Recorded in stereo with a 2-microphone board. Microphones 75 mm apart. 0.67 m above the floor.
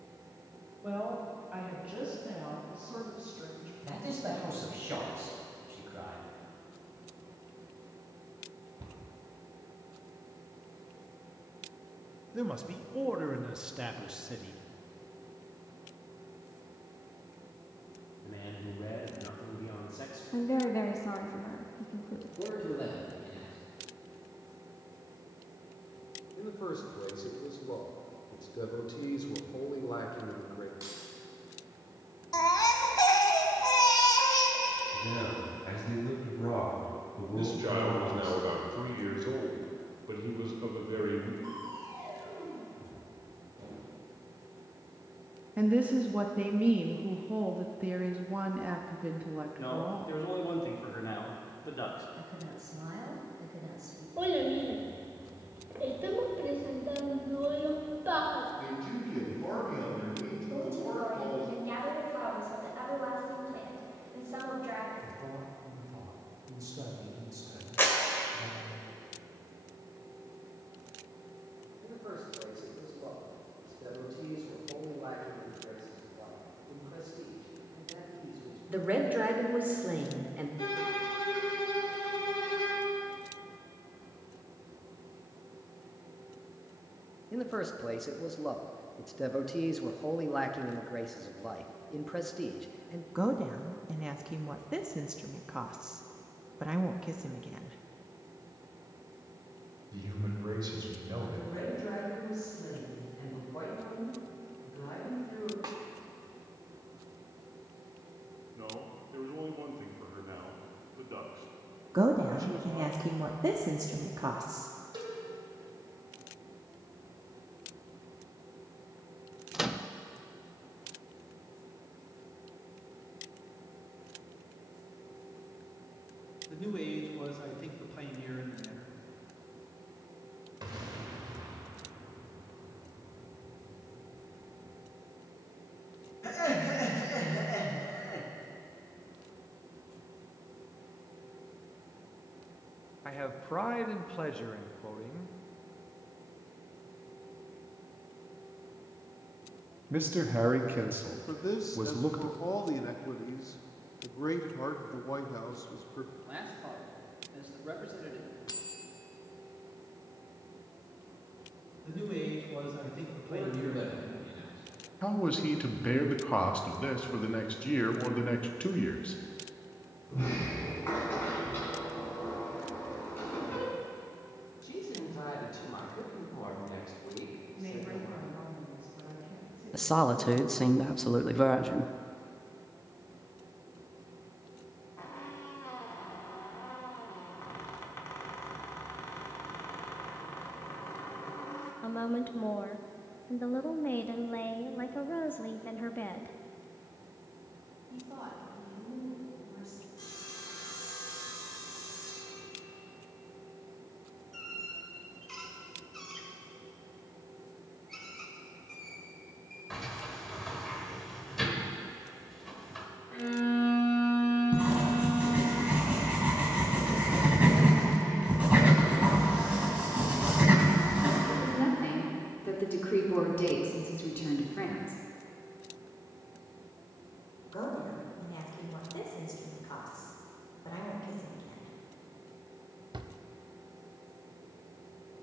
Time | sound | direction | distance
0.8 | a woman speaking | 15° right (ahead or behind) | 2.5 m
3.8 | a man speaking | 35° right (ahead or behind) | 3.5 m
8.8 | a cupboard door | 55° right (ahead or behind) | 1.8 m
12.3 | a man speaking | 10° right (ahead or behind) | 0.8 m
18.2 | a man speaking | 55° left (ahead or behind) | 1.0 m
20.3 | a woman speaking | 45° left (ahead or behind) | 0.7 m
22.4 | a man speaking | 25° left (ahead or behind) | 1.6 m
26.4 | a man speaking | 70° left (ahead or behind) | 1.4 m
30.8 | keys jangling | 45° right (ahead or behind) | 3.5 m
32.3 | a baby crying | 55° left (ahead or behind) | 0.9 m
34.9 | a man speaking | 60° left (ahead or behind) | 3.5 m
37.4 | a man speaking | 75° right (ahead or behind) | 2 m
41.4 | crushing | 55° right (ahead or behind) | 3 m
45.6 | a woman speaking | 20° right (ahead or behind) | 0.7 m
49.6 | a man speaking | 50° left (ahead or behind) | 1.6 m
52.2 | a woman speaking | 55° right (ahead or behind) | 3 m
54.2 | a child speaking | 25° right (ahead or behind) | 2.0 m
58.6 | a man speaking | 10° left (ahead or behind) | 4 m
60.5 | a woman speaking | 30° right (ahead or behind) | 4 m
65.0 | a man speaking | 50° right (ahead or behind) | 2.5 m
67.8 | a clap | 30° left (ahead or behind) | 2 m
71.8 | a man speaking | 60° right (ahead or behind) | 2.5 m
78.7 | a woman speaking | 25° right (ahead or behind) | 1.6 m
80.6 | a violin | 70° left (ahead or behind) | 2 m
87.3 | a man speaking | centre (ahead or behind) | 0.7 m
93.2 | a woman speaking | 10° right (ahead or behind) | 0.5 m
99.9 | a man speaking | 65° right (ahead or behind) | 2 m
101.3 | a woman speaking | 50° left (ahead or behind) | 5 m
105.6 | a snare drum | 65° right (ahead or behind) | 1.0 m
108.5 | a man speaking | 55° right (ahead or behind) | 1.3 m
111.9 | a woman speaking | 50° right (ahead or behind) | 0.7 m
114.9 | a cowbell | 75° right (ahead or behind) | 3 m
119.5 | a microwave | 5° right (ahead or behind) | 0.5 m
126.5 | a man speaking | 10° left (ahead or behind) | 1.7 m
130.6 | an explosion | 65° right (ahead or behind) | 1.7 m
136.2 | laughter | 40° left (ahead or behind) | 1.8 m
143.1 | a man speaking | 10° left (ahead or behind) | 0.6 m
149.9 | a man speaking | 30° right (ahead or behind) | 0.8 m
151.3 | a man speaking | 45° left (ahead or behind) | 0.8 m
156.2 | a man speaking | 20° right (ahead or behind) | 1.5 m
158.5 | a bell | 55° left (ahead or behind) | 0.5 m
161.8 | a man speaking | 20° right (ahead or behind) | 3.5 m
163.3 | a man speaking | 65° right (ahead or behind) | 2.5 m
165.0 | a man speaking | 15° left (ahead or behind) | 1.0 m
170.1 | a sliding door | 30° left (ahead or behind) | 3.5 m
174.6 | a woman speaking | 60° left (ahead or behind) | 2 m
177.6 | a woman speaking | 20° right (ahead or behind) | 4.5 m
179.7 | a man speaking | 5° left (ahead or behind) | 0.5 m
185.0 | a squeak | 35° left (ahead or behind) | 1.0 m
191.8 | a woman speaking | 25° left (ahead or behind) | 0.6 m
197.9 | a woman speaking | 50° right (ahead or behind) | 3.5 m
200.0 | sawing | 65° left (ahead or behind) | 3 m
204.3 | a squeak | 5° left (ahead or behind) | 1.9 m
209.7 | a sliding door | 5° left (ahead or behind) | 1.5 m
213.1 | a violin | 25° left (ahead or behind) | 1.9 m
214.5 | writing | 20° right (ahead or behind) | 2.5 m
221.3 | a woman speaking | 30° left (ahead or behind) | 1.5 m
227.5 | a woman speaking | 70° left (ahead or behind) | 2.5 m
232.9 | a drawer | 80° right | 0.5 m